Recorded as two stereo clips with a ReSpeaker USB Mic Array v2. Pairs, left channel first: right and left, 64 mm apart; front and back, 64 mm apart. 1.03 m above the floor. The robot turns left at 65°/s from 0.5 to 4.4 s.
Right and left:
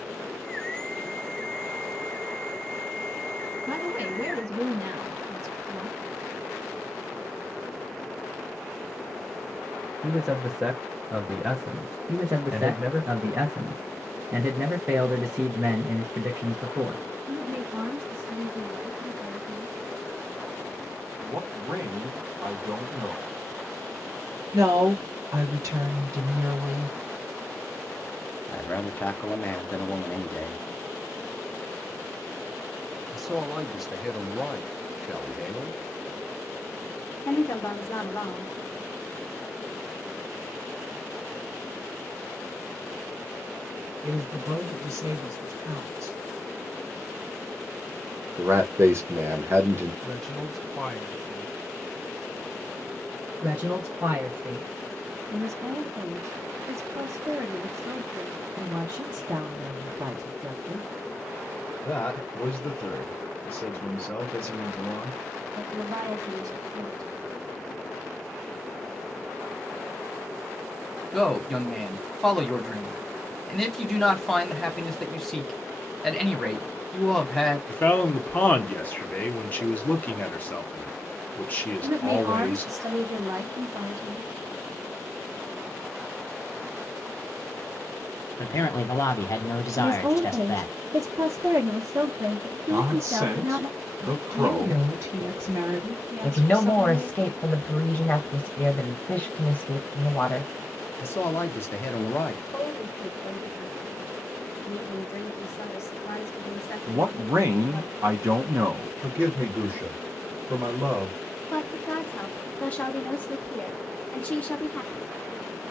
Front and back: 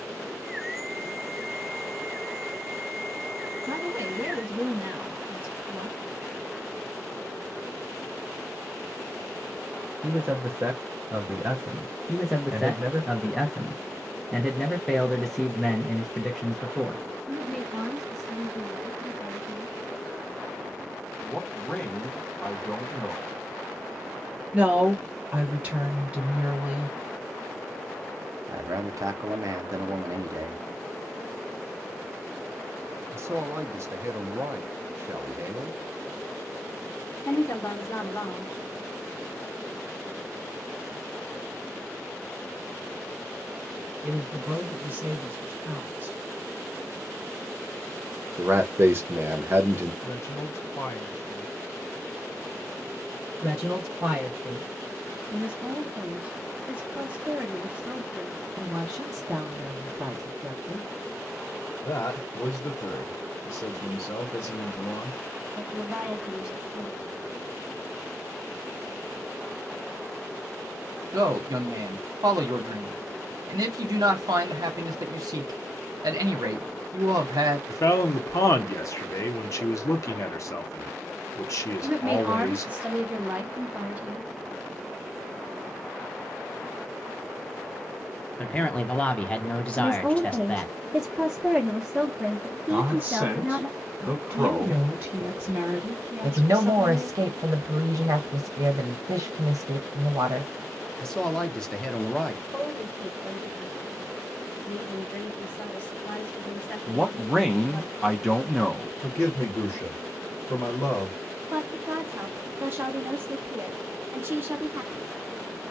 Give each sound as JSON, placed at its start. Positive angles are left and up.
{"t": 3.7, "sound": "a woman speaking", "azimuth_deg": 165, "distance_m": 1.4}
{"t": 10.0, "sound": "a man speaking", "azimuth_deg": 165, "distance_m": 0.6}
{"t": 12.1, "sound": "a man speaking", "azimuth_deg": 90, "distance_m": 0.7}
{"t": 17.3, "sound": "a woman speaking", "azimuth_deg": 95, "distance_m": 0.7}
{"t": 21.2, "sound": "a man speaking", "azimuth_deg": 70, "distance_m": 0.8}
{"t": 24.5, "sound": "a woman speaking", "azimuth_deg": 110, "distance_m": 1.1}
{"t": 28.5, "sound": "a man speaking", "azimuth_deg": -155, "distance_m": 0.6}
{"t": 33.1, "sound": "a man speaking", "azimuth_deg": 175, "distance_m": 0.5}
{"t": 37.2, "sound": "a woman speaking", "azimuth_deg": -40, "distance_m": 0.8}
{"t": 44.0, "sound": "a woman speaking", "azimuth_deg": 120, "distance_m": 1.4}
{"t": 48.4, "sound": "a man speaking", "azimuth_deg": 130, "distance_m": 0.7}
{"t": 50.0, "sound": "a man speaking", "azimuth_deg": -5, "distance_m": 0.7}
{"t": 53.4, "sound": "a man speaking", "azimuth_deg": 120, "distance_m": 0.8}
{"t": 55.3, "sound": "a woman speaking", "azimuth_deg": 115, "distance_m": 0.8}
{"t": 58.5, "sound": "a woman speaking", "azimuth_deg": 105, "distance_m": 0.8}
{"t": 61.8, "sound": "a man speaking", "azimuth_deg": -30, "distance_m": 0.9}
{"t": 65.5, "sound": "a woman speaking", "azimuth_deg": 105, "distance_m": 1.2}
{"t": 71.1, "sound": "a man speaking", "azimuth_deg": -175, "distance_m": 0.9}
{"t": 77.7, "sound": "a man speaking", "azimuth_deg": -30, "distance_m": 0.7}
{"t": 81.8, "sound": "a woman speaking", "azimuth_deg": 110, "distance_m": 0.9}
{"t": 88.4, "sound": "a man speaking", "azimuth_deg": -65, "distance_m": 0.6}
{"t": 89.8, "sound": "a woman speaking", "azimuth_deg": 105, "distance_m": 0.8}
{"t": 92.7, "sound": "a man speaking", "azimuth_deg": 120, "distance_m": 1.3}
{"t": 94.3, "sound": "a woman speaking", "azimuth_deg": 125, "distance_m": 1.1}
{"t": 96.2, "sound": "a woman speaking", "azimuth_deg": -150, "distance_m": 1.0}
{"t": 101.0, "sound": "a man speaking", "azimuth_deg": -75, "distance_m": 0.6}
{"t": 102.5, "sound": "a woman speaking", "azimuth_deg": -60, "distance_m": 1.0}
{"t": 106.9, "sound": "a man speaking", "azimuth_deg": 95, "distance_m": 0.7}
{"t": 109.0, "sound": "a man speaking", "azimuth_deg": 35, "distance_m": 1.3}
{"t": 111.5, "sound": "a woman speaking", "azimuth_deg": -145, "distance_m": 0.7}